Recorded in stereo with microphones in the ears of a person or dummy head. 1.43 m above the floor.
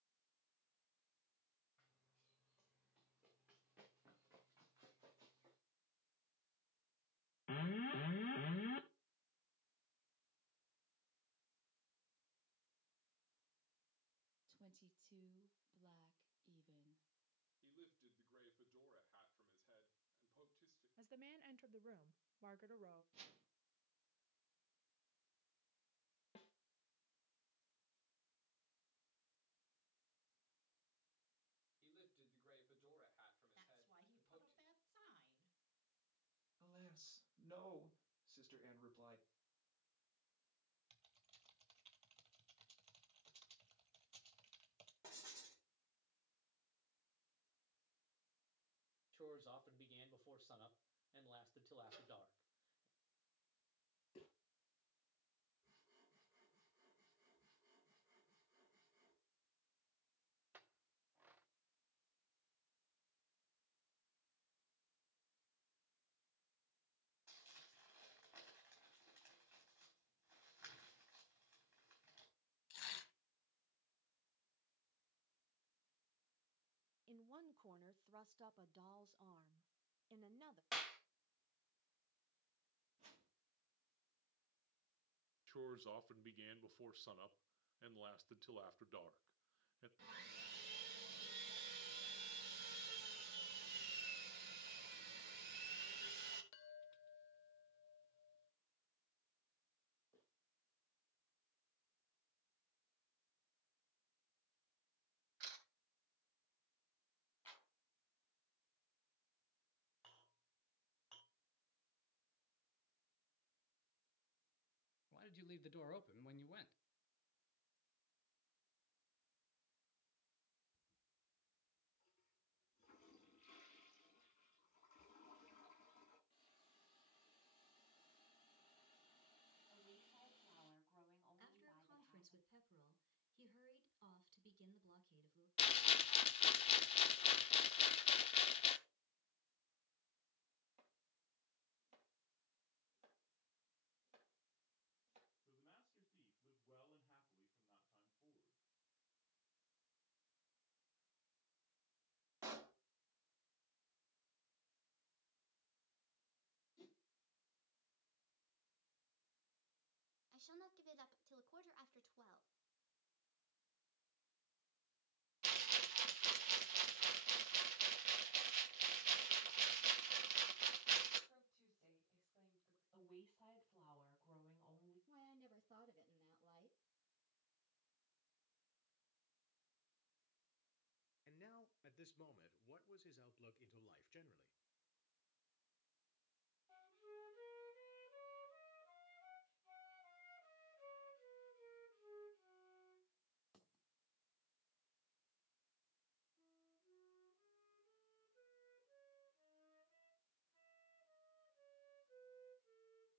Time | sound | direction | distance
1.8 | running footsteps | 5° left (ahead or behind) | 4 m
7.5 | an alarm | 40° left (ahead or behind) | 0.8 m
14.5 | a woman speaking | 25° right (ahead or behind) | 1.0 m
17.6 | a man speaking | 85° right | 3 m
21.0 | a woman speaking | 45° right (ahead or behind) | 0.6 m
23.1 | a whoosh | 35° right (ahead or behind) | 1.2 m
26.4 | a snare drum | 25° left (ahead or behind) | 0.9 m
31.8 | a man speaking | 10° right (ahead or behind) | 8 m
33.5 | a woman speaking | 60° right (ahead or behind) | 4 m
36.6 | a man speaking | 25° right (ahead or behind) | 3 m
40.9 | typing on a keyboard | 30° right (ahead or behind) | 0.9 m
45.0 | writing | 20° right (ahead or behind) | 4 m
49.1 | a man speaking | 20° right (ahead or behind) | 2.5 m
51.9 | a microwave | 60° right (ahead or behind) | 3.5 m
54.1 | footsteps | 25° left (ahead or behind) | 1.6 m
55.6 | sawing | 15° right (ahead or behind) | 8.5 m
60.5 | a clink | 10° right (ahead or behind) | 0.7 m
67.3 | crumpling | 10° right (ahead or behind) | 4 m
72.7 | tearing paper | 60° left (ahead or behind) | 0.8 m
77.1 | a woman speaking | 25° right (ahead or behind) | 0.5 m
80.7 | a clap | centre (ahead or behind) | 2 m
83.0 | a whoosh | 30° right (ahead or behind) | 1.7 m
85.5 | a man speaking | 70° right (ahead or behind) | 0.9 m
90.0 | sawing | 55° right (ahead or behind) | 3 m
96.5 | a chime | 55° left (ahead or behind) | 0.6 m
100.1 | footsteps | 10° left (ahead or behind) | 3 m
105.4 | a camera shutter | 75° right (ahead or behind) | 3 m
107.5 | a clap | 10° left (ahead or behind) | 8.5 m
110.0 | a clink | centre (ahead or behind) | 7 m
115.1 | a man speaking | 45° left (ahead or behind) | 0.9 m
120.7 | a toilet flushing | 35° left (ahead or behind) | 1.5 m
126.3 | a hiss | 25° left (ahead or behind) | 2.5 m
129.7 | a woman speaking | centre (ahead or behind) | 9 m
131.4 | a woman speaking | 55° right (ahead or behind) | 4 m
135.6 | a rattle | 25° left (ahead or behind) | 0.6 m
140.8 | chopping | 35° right (ahead or behind) | 2.5 m
145.4 | a man speaking | 15° left (ahead or behind) | 8 m
152.4 | a pop | 15° right (ahead or behind) | 1.4 m
156.8 | a whoosh | 20° left (ahead or behind) | 1.3 m
160.3 | a woman speaking | 80° right | 1.4 m
165.4 | a rattle | 50° right (ahead or behind) | 1.3 m
171.3 | a woman speaking | 15° right (ahead or behind) | 8 m
172.9 | a woman speaking | centre (ahead or behind) | 8.5 m
175.1 | a woman speaking | 40° right (ahead or behind) | 2.0 m
181.3 | a man speaking | 45° left (ahead or behind) | 0.7 m
186.7 | a flute | 15° right (ahead or behind) | 7.5 m
193.5 | a dropped coin | centre (ahead or behind) | 1.3 m
196.4 | a flute | 10° left (ahead or behind) | 8 m